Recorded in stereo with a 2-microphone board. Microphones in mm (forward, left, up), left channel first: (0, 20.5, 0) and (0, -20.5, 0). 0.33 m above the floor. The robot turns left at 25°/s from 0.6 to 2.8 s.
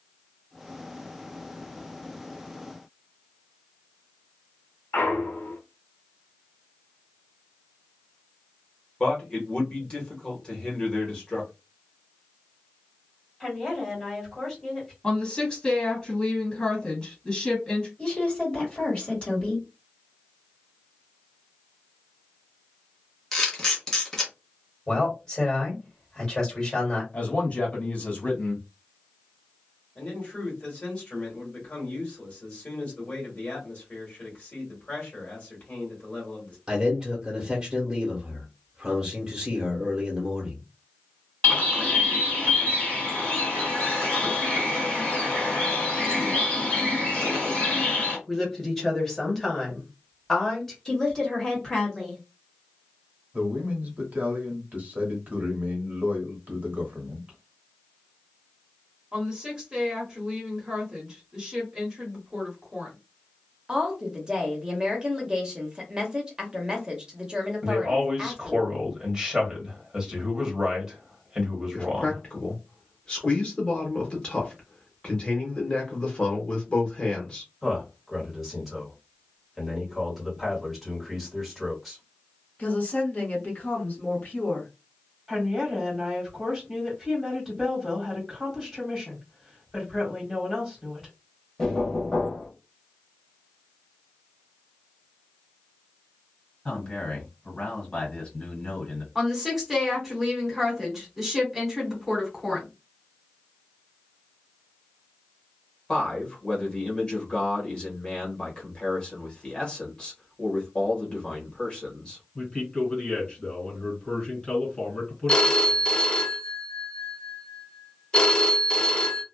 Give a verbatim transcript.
But it would be difficult to hinder their destruction. On the sixth day after leaving Carthage, the ship entered. You should have said that first, said Toby. Well, said I, I trust we shall not. As one Japanese has written, and in truth, this instrument would become useless as soon as the weight of the atmosphere should exceed the pressure ascertained at the level of the... I then took an affectionate leave of her, promising to see her early in the morning. We looked at each other some time. I... She lifted her head proudly. The women's battalion decided to remain loyal to the government. On the sixth day after leaving Carthage, the ship entered the port of Corinth. All through the day, the American legation sent message after message to the German authorities. They always asking... quarreled and shouted as to who was right and who was if wrong. Practicable, squeeze the bottom of the tuft containing the neck of the funnel with both hands. Ah, grunted Jacinto. And then he called to the paddlers to increase their strokes. Because ascending it becomes more pure. Henrietta and I, of course, knew that Fiametta de Belleville had accomplished her mission, but apparently no one else knew it. Tom Perry, aroused by this new note in the... On the sixth day after leaving Carthage, the ship entered the port of Corinth. Five, whether the image of God is in man by comparison with the essence, or with all the divine persons. We peeked over the edge, though, and heard Pershing tell the farmer to put...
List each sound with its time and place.
4.9 s a clunk: 75° left (ahead or behind), 0.8 m
9.0 s a man speaking: 25° left (ahead or behind), 1.2 m
13.4 s a woman speaking: 15° left (ahead or behind), 1.7 m
15.0 s a woman speaking: 15° left (ahead or behind), 1.9 m
18.0 s a woman speaking: 30° left (ahead or behind), 1.7 m
23.3 s a camera shutter: 15° left (ahead or behind), 1.0 m
24.9 s a man speaking: 15° left (ahead or behind), 1.7 m
27.1 s a man speaking: 30° left (ahead or behind), 1.4 m
29.9 s a man speaking: 30° left (ahead or behind), 1.7 m
36.7 s a man speaking: 15° right (ahead or behind), 1.1 m
41.4 s a bird: 40° left (ahead or behind), 1.9 m
48.3 s a woman speaking: 10° left (ahead or behind), 1.2 m
50.9 s a woman speaking: 15° left (ahead or behind), 1.5 m
53.3 s a man speaking: 40° right (ahead or behind), 1.2 m
59.1 s a woman speaking: 15° right (ahead or behind), 1.4 m
63.7 s a woman speaking: 20° right (ahead or behind), 0.9 m
67.6 s a man speaking: 15° right (ahead or behind), 1.4 m
71.7 s a man speaking: 20° left (ahead or behind), 0.9 m
77.6 s a man speaking: centre (ahead or behind), 1.6 m
82.6 s a woman speaking: 40° left (ahead or behind), 1.4 m
85.3 s a woman speaking: 5° right (ahead or behind), 1.3 m
91.6 s knocking: 15° left (ahead or behind), 0.7 m
96.7 s a man speaking: 20° left (ahead or behind), 1.8 m
99.2 s a woman speaking: centre (ahead or behind), 1.4 m
105.9 s a man speaking: 25° left (ahead or behind), 1.2 m
112.3 s a man speaking: 15° left (ahead or behind), 1.7 m
115.3 s a phone ringing: 20° left (ahead or behind), 0.5 m